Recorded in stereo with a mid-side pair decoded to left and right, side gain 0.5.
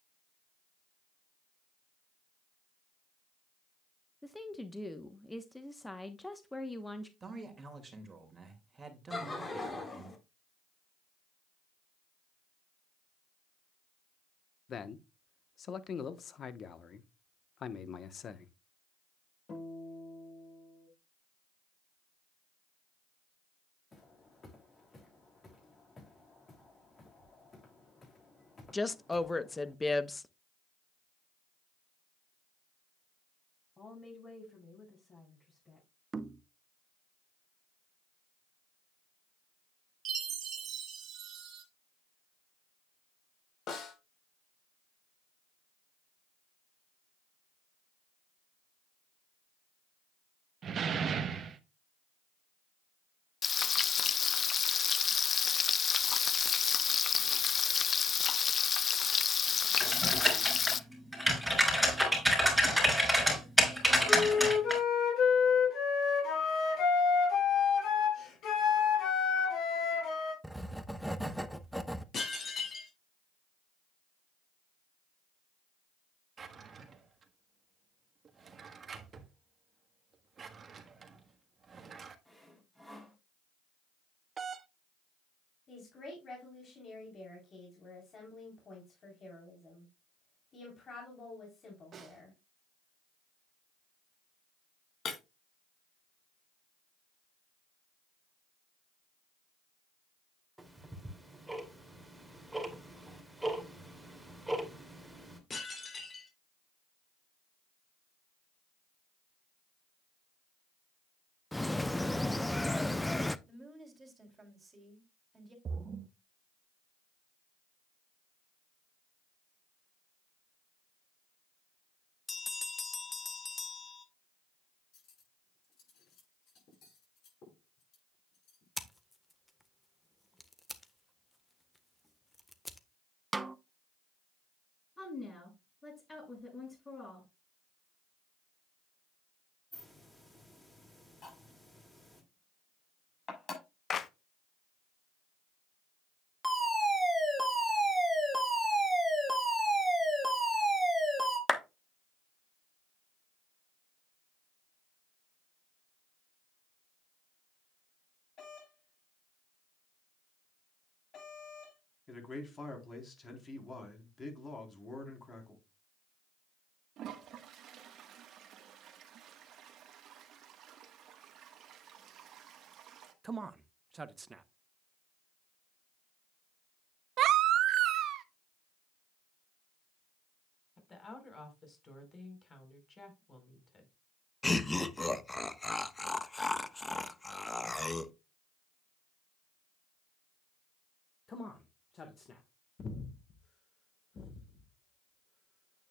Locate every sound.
4.2 s a woman speaking: 10° left, 1.1 m
7.2 s a man speaking: 30° right, 2.5 m
9.1 s laughter: 25° left, 3.5 m
14.7 s a man speaking: 50° left, 1.1 m
19.5 s a guitar: 45° left, 7.5 m
23.9 s footsteps: 35° left, 7 m
28.7 s a woman speaking: 20° left, 0.9 m
33.8 s a woman speaking: 25° left, 6.5 m
36.1 s knocking: 30° right, 0.7 m
40.0 s a chime: 60° right, 2.5 m
43.7 s a snare drum: 60° left, 4.5 m
50.6 s a door slam: 50° right, 1.0 m
53.4 s frying: 40° left, 0.6 m
59.8 s typing on a keyboard: 5° right, 7 m
64.0 s a flute: 60° left, 4.5 m
70.4 s writing: straight ahead, 1.0 m
72.1 s dishes clattering: 45° left, 6.5 m
76.4 s a drawer: 40° right, 1.5 m
82.2 s sawing: 10° left, 4 m
84.4 s a doorbell: 40° right, 0.8 m
85.7 s a woman speaking: 40° left, 4 m
91.9 s a snare drum: 45° right, 2 m
95.0 s breaking glass: 55° left, 3.5 m
100.6 s ticking: 10° right, 2.5 m
105.5 s dishes clattering: 30° left, 3.5 m
111.5 s a bird: 10° left, 0.7 m
113.5 s a woman speaking: 25° right, 3.5 m
115.7 s a splash: 40° right, 0.9 m
122.3 s a bell: 25° left, 1.1 m
124.9 s cutlery clinking: 65° left, 8 m
128.8 s scissors: 10° left, 1.3 m
133.3 s a snare drum: 20° right, 0.7 m
135.0 s a woman speaking: 15° left, 7 m
139.7 s a hiss: 5° left, 6.5 m
141.2 s cutlery clinking: 40° left, 6 m
143.9 s a clap: 45° left, 0.9 m
146.4 s a fire alarm: 5° left, 3 m
151.5 s a clap: 15° left, 1.3 m
158.4 s a doorbell: 55° left, 8.5 m
162.1 s a man speaking: 30° left, 4 m
167.0 s a toilet flushing: 65° right, 1.5 m
173.2 s a man speaking: 30° right, 0.9 m
177.2 s a baby crying: 65° right, 0.7 m
180.8 s a woman speaking: 30° left, 4.5 m
184.4 s laughter: 15° left, 1.2 m
191.3 s a man speaking: 40° left, 1.6 m
192.8 s breathing: 45° left, 1.7 m